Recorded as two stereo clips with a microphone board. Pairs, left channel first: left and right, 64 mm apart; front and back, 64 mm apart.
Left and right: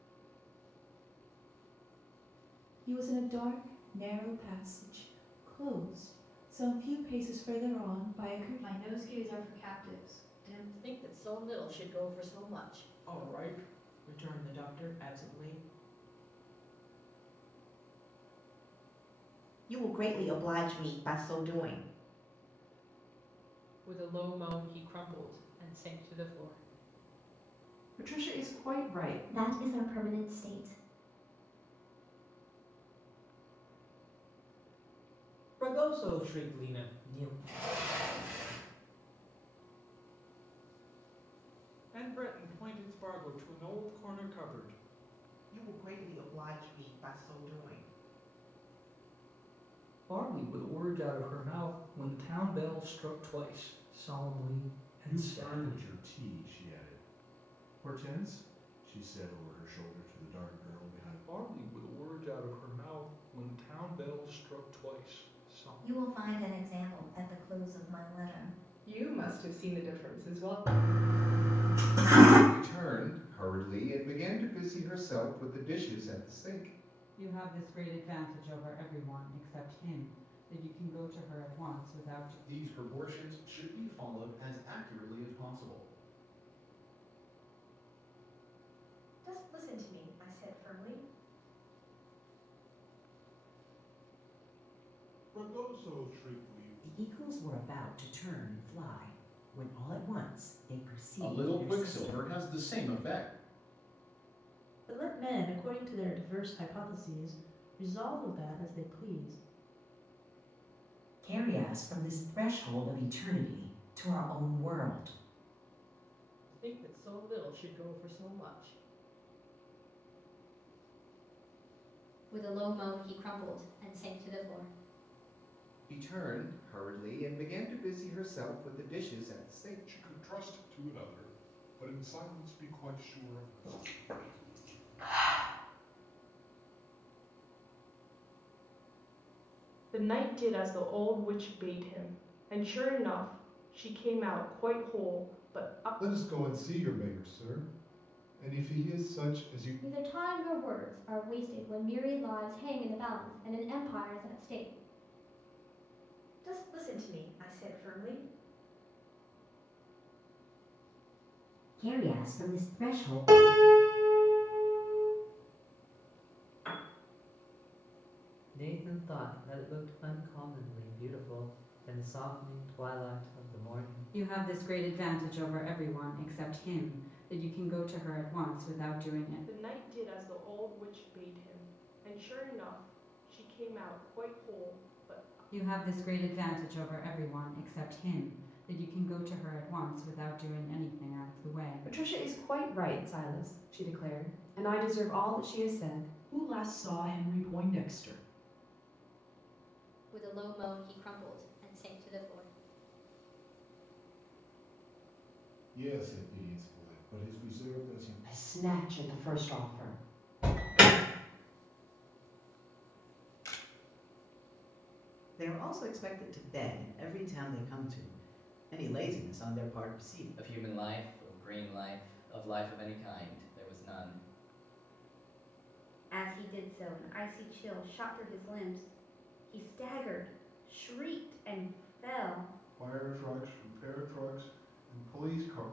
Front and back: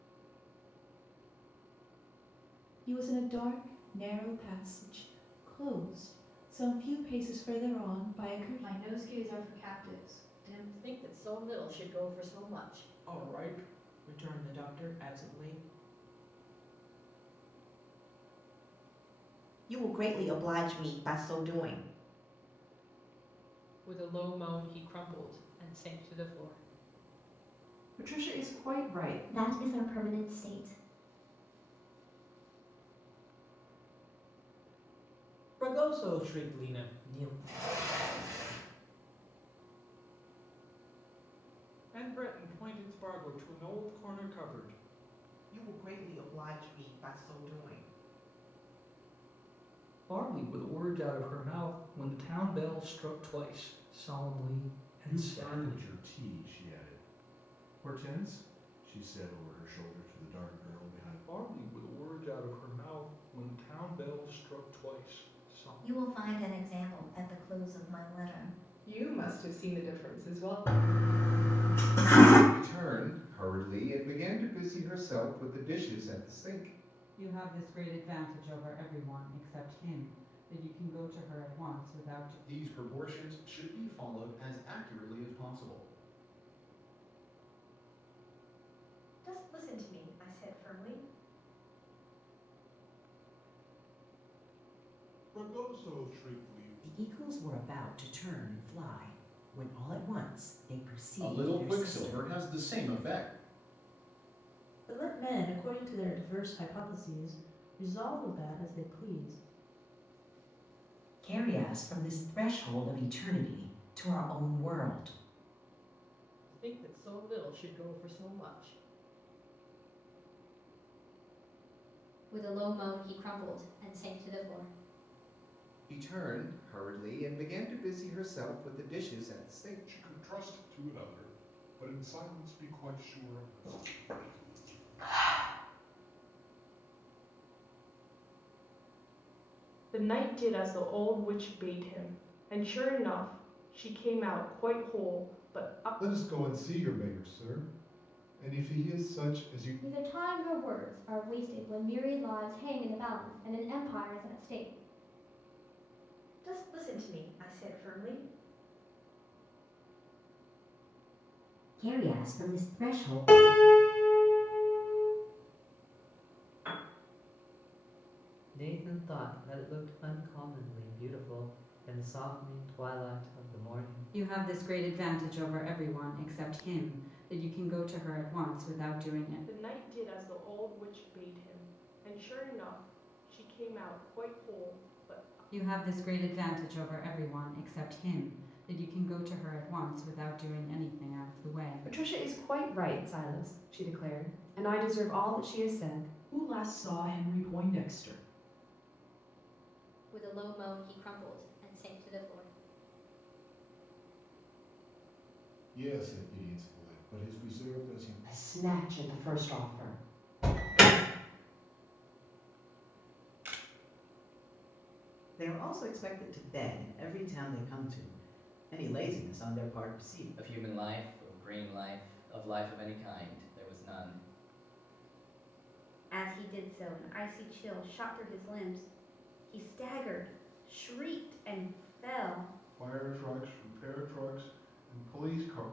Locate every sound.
2.9 s a woman speaking: 70° right, 1.3 m
8.6 s a woman speaking: 160° left, 2.5 m
10.7 s a woman speaking: straight behind, 1.4 m
13.1 s a woman speaking: 140° left, 1.3 m
19.7 s a woman speaking: 100° left, 1.0 m
23.9 s a woman speaking: 65° right, 0.9 m
28.0 s a woman speaking: 175° right, 2.5 m
29.3 s a woman speaking: 55° right, 1.6 m
35.6 s a man speaking: 90° left, 1.5 m
37.4 s a sliding door: 150° right, 2 m
41.9 s a man speaking: 30° left, 0.9 m
45.5 s a woman speaking: 125° right, 1.9 m
50.1 s a man speaking: 110° right, 1.1 m
55.1 s a man speaking: 130° right, 1.9 m
61.3 s a man speaking: 15° right, 1.0 m
65.8 s a woman speaking: 75° right, 2.0 m
68.9 s a woman speaking: 30° right, 1.8 m
70.7 s a toilet flushing: 50° right, 1.1 m
72.5 s a man speaking: 160° left, 2.5 m
77.2 s a woman speaking: 130° left, 1.6 m
82.5 s a man speaking: 75° right, 1.9 m
89.2 s a woman speaking: 70° right, 2.0 m
95.3 s a man speaking: 110° right, 1.2 m
96.8 s a woman speaking: 125° left, 1.1 m
101.2 s a man speaking: 140° left, 2.0 m
104.9 s a woman speaking: straight ahead, 1.9 m
111.2 s a woman speaking: 75° right, 1.9 m
116.5 s a woman speaking: 125° right, 1.1 m
122.3 s a woman speaking: 165° right, 2 m
125.9 s a man speaking: 90° left, 1.2 m
129.9 s a man speaking: 160° left, 1.6 m
133.7 s a pop: 160° right, 2.5 m
139.9 s a woman speaking: 40° right, 0.9 m
146.0 s a man speaking: 140° right, 1.4 m
149.8 s a woman speaking: 170° right, 2.5 m
156.4 s a woman speaking: 155° right, 1.4 m
161.8 s a woman speaking: 135° left, 2 m
163.3 s a piano: 60° right, 0.6 m
166.7 s a piano: 160° left, 1.3 m
168.5 s a man speaking: 50° left, 1.2 m
174.1 s a woman speaking: 120° left, 1.2 m
179.5 s a woman speaking: 40° right, 0.9 m
185.5 s a woman speaking: 85° left, 1.4 m
191.8 s a woman speaking: 90° left, 1.3 m
196.3 s a woman speaking: 15° left, 1.9 m
200.1 s a woman speaking: 20° left, 0.9 m
205.8 s a man speaking: 90° right, 2 m
208.2 s a woman speaking: 165° left, 2.5 m
210.4 s an alarm: 115° right, 1.8 m
213.4 s a camera shutter: 125° left, 0.5 m
215.4 s a man speaking: 10° left, 0.9 m
220.4 s a man speaking: 140° left, 1.8 m
226.1 s a woman speaking: 50° left, 1.2 m
232.8 s a man speaking: 115° right, 1.6 m